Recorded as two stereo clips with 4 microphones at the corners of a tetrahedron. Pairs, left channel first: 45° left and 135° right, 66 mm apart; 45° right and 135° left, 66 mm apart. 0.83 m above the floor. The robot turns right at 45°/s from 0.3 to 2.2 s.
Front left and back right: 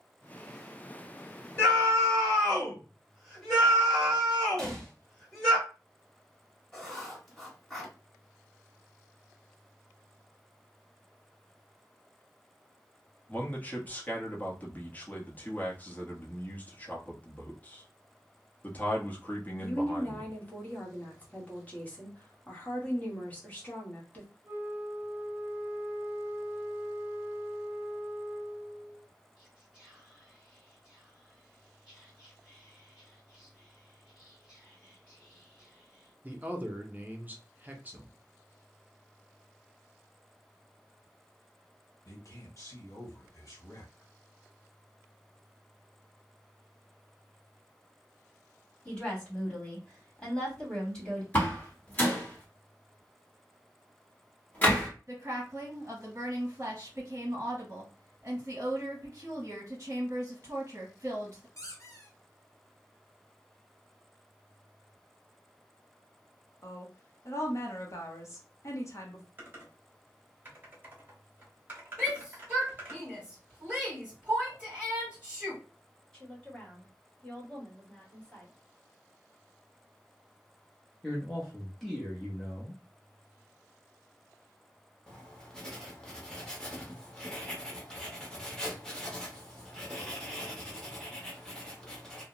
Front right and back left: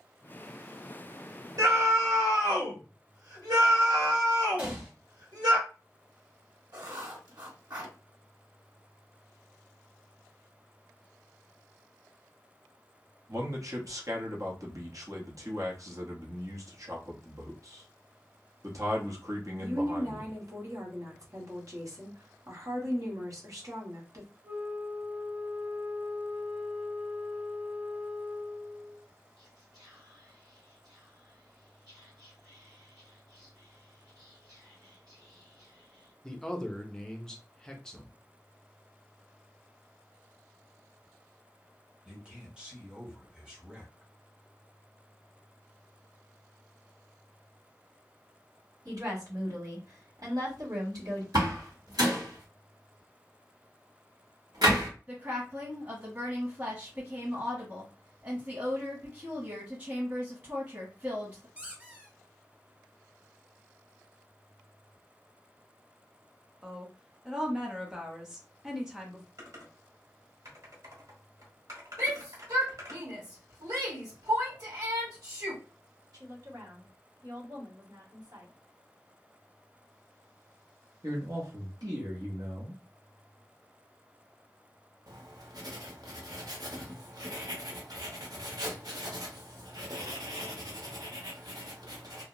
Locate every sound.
1.6 s a scream: 105° left, 1.9 m; by 5.6 s 130° left, 1.9 m
4.6 s a gunshot: 110° left, 1.0 m
6.7 s writing: 135° left, 2.0 m
13.3 s a man speaking: 110° left, 0.9 m
19.6 s a woman speaking: 110° left, 1.1 m
24.4 s a flute: 175° left, 1.0 m
29.4 s whispering: 140° left, 1.6 m
36.2 s a man speaking: 115° right, 0.6 m
42.0 s a man speaking: 60° left, 1.3 m
48.9 s a woman speaking: 120° left, 1.9 m
51.3 s a door slam: 115° left, 1.6 m
55.1 s a woman speaking: straight behind, 1.3 m
61.6 s a squeak: 70° left, 1.2 m
66.6 s a woman speaking: 55° left, 0.9 m
69.4 s typing on a keyboard: 160° left, 1.5 m
72.0 s a shout: 155° left, 1.7 m
76.1 s a woman speaking: 125° left, 1.8 m
81.0 s a man speaking: 125° left, 0.7 m
85.1 s writing: 125° left, 0.8 m